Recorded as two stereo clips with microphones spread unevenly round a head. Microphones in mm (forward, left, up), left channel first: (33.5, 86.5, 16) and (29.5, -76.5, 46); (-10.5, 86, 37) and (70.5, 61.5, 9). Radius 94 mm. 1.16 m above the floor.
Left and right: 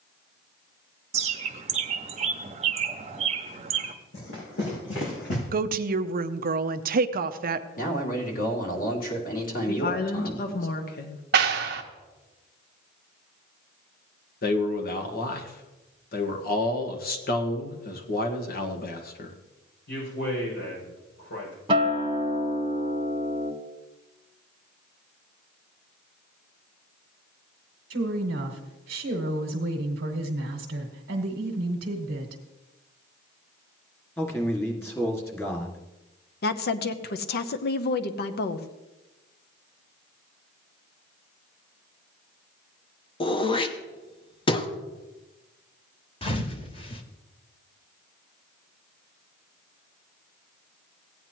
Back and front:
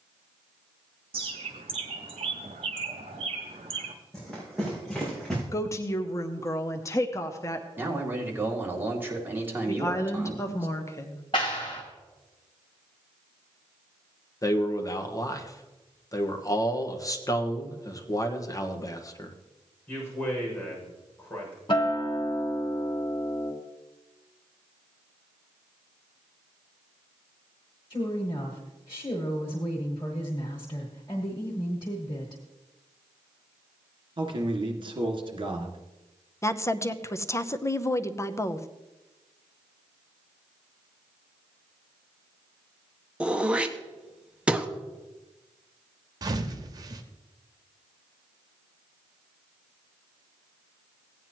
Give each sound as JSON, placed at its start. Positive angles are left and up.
{"t": 1.1, "sound": "a bird", "azimuth_deg": -70, "distance_m": 0.7}
{"t": 4.1, "sound": "running footsteps", "azimuth_deg": 85, "distance_m": 5.5}
{"t": 5.5, "sound": "a woman speaking", "azimuth_deg": -125, "distance_m": 0.5}
{"t": 7.8, "sound": "a man speaking", "azimuth_deg": 50, "distance_m": 2.5}
{"t": 9.7, "sound": "a woman speaking", "azimuth_deg": 100, "distance_m": 1.0}
{"t": 11.3, "sound": "a clap", "azimuth_deg": -130, "distance_m": 0.9}
{"t": 14.4, "sound": "a man speaking", "azimuth_deg": 105, "distance_m": 1.5}
{"t": 19.9, "sound": "a man speaking", "azimuth_deg": 90, "distance_m": 6.5}
{"t": 21.7, "sound": "a guitar", "azimuth_deg": -150, "distance_m": 1.4}
{"t": 27.9, "sound": "a woman speaking", "azimuth_deg": -125, "distance_m": 1.3}
{"t": 34.2, "sound": "a man speaking", "azimuth_deg": 10, "distance_m": 2.0}
{"t": 36.4, "sound": "a woman speaking", "azimuth_deg": 100, "distance_m": 0.8}
{"t": 43.2, "sound": "throat clearing", "azimuth_deg": 45, "distance_m": 1.0}
{"t": 46.2, "sound": "a thud", "azimuth_deg": 30, "distance_m": 1.0}